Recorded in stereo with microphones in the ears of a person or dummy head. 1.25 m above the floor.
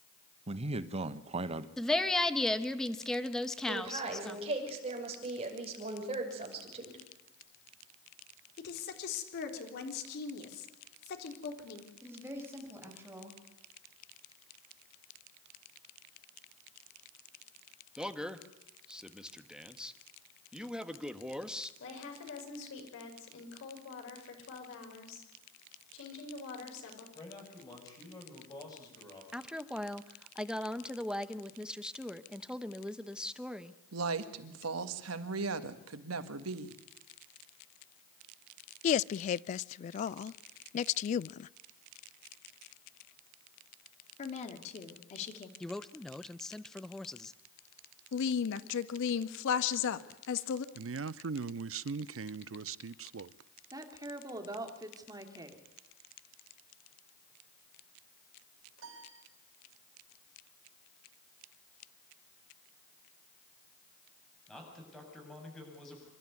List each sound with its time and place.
0.5 s a man speaking: 30° right (ahead or behind), 1.0 m
1.8 s a woman speaking: 5° left (ahead or behind), 1.5 m
3.7 s a woman speaking: 35° right (ahead or behind), 6 m
8.6 s a woman speaking: 65° left (ahead or behind), 3.5 m
12.0 s a woman speaking: 10° right (ahead or behind), 7 m
18.0 s a man speaking: 5° right (ahead or behind), 1.4 m
21.8 s a woman speaking: 80° left, 6 m
27.1 s a man speaking: 25° left (ahead or behind), 8 m
29.3 s a woman speaking: centre (ahead or behind), 1.0 m
33.9 s a woman speaking: 90° right, 1.5 m
38.8 s a woman speaking: 45° left (ahead or behind), 0.5 m
44.2 s a woman speaking: 45° left (ahead or behind), 2.5 m
45.6 s a man speaking: 5° left (ahead or behind), 0.9 m
48.1 s a woman speaking: 85° left, 1.3 m
50.8 s a man speaking: 70° right (ahead or behind), 0.6 m
53.7 s a woman speaking: 20° right (ahead or behind), 2.5 m
58.8 s a piano: 80° right, 4.5 m
64.5 s a man speaking: centre (ahead or behind), 7.5 m